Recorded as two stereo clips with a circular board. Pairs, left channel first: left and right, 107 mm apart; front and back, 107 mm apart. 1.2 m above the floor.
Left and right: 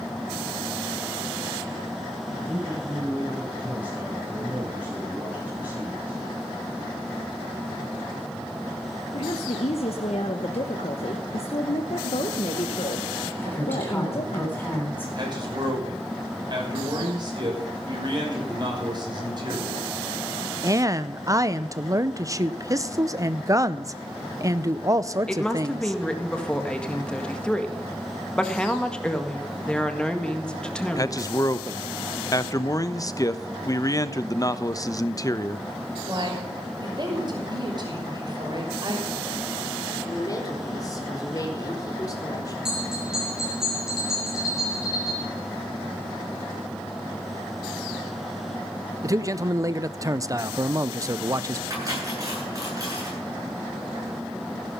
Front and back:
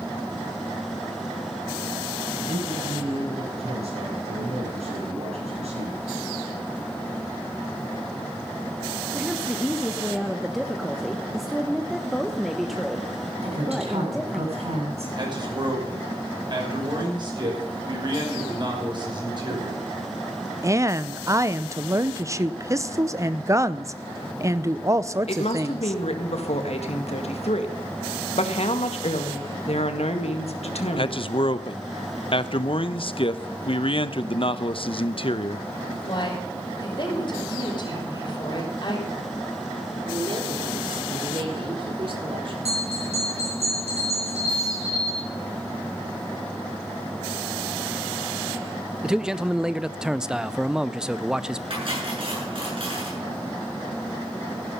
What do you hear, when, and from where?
2.4 s a man speaking: 165° right, 9 m
9.1 s a woman speaking: 90° left, 1.1 m
13.4 s a woman speaking: 165° left, 10 m
15.2 s a man speaking: 135° right, 6.5 m
20.6 s a woman speaking: 130° right, 0.8 m
25.3 s a woman speaking: 10° left, 1.8 m
31.0 s a man speaking: 35° left, 0.8 m
36.1 s a woman speaking: 45° right, 6 m
40.1 s a woman speaking: 145° left, 4.5 m
42.6 s a bell: 175° right, 9 m
49.0 s a man speaking: 100° right, 0.5 m
51.7 s cutlery clinking: 145° right, 8.5 m